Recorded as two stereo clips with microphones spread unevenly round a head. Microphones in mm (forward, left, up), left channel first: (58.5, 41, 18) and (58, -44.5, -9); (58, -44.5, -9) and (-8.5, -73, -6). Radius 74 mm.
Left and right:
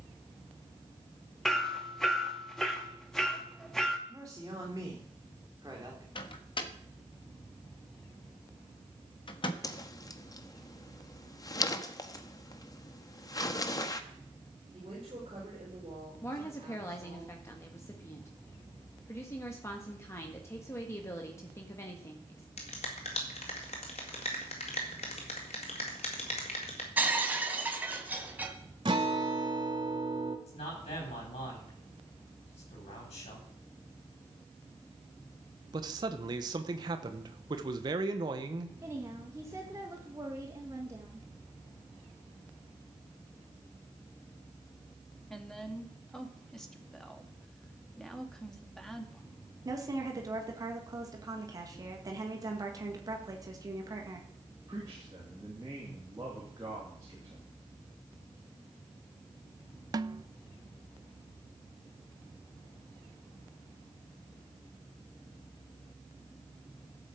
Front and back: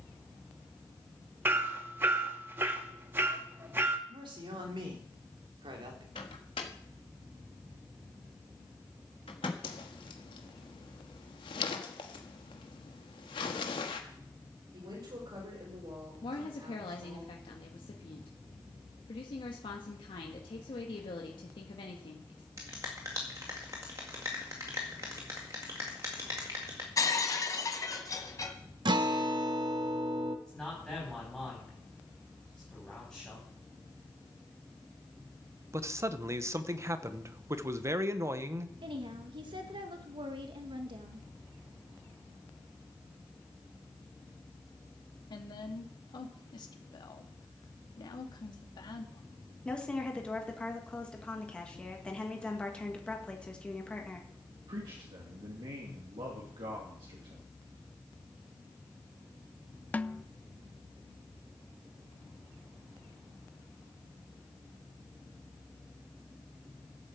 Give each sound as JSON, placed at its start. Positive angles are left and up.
{"t": 1.4, "sound": "hammering", "azimuth_deg": 155, "distance_m": 0.7}
{"t": 4.1, "sound": "a man speaking", "azimuth_deg": -160, "distance_m": 3.0}
{"t": 6.2, "sound": "a microwave", "azimuth_deg": 70, "distance_m": 1.3}
{"t": 9.6, "sound": "a whoosh", "azimuth_deg": 55, "distance_m": 1.1}
{"t": 14.7, "sound": "a woman speaking", "azimuth_deg": -140, "distance_m": 5.0}
{"t": 16.2, "sound": "a woman speaking", "azimuth_deg": 30, "distance_m": 1.5}
{"t": 22.6, "sound": "a finger snap", "azimuth_deg": 130, "distance_m": 1.9}
{"t": 27.0, "sound": "breaking glass", "azimuth_deg": -15, "distance_m": 2.5}
{"t": 28.9, "sound": "a guitar", "azimuth_deg": -155, "distance_m": 1.1}
{"t": 30.5, "sound": "a man speaking", "azimuth_deg": 110, "distance_m": 4.5}
{"t": 35.7, "sound": "a man speaking", "azimuth_deg": -110, "distance_m": 1.0}
{"t": 38.8, "sound": "a woman speaking", "azimuth_deg": -155, "distance_m": 1.8}
{"t": 45.3, "sound": "a woman speaking", "azimuth_deg": 5, "distance_m": 2.5}
{"t": 49.6, "sound": "a woman speaking", "azimuth_deg": -50, "distance_m": 2.0}
{"t": 54.7, "sound": "a man speaking", "azimuth_deg": -150, "distance_m": 2.5}
{"t": 59.9, "sound": "a snare drum", "azimuth_deg": -45, "distance_m": 0.7}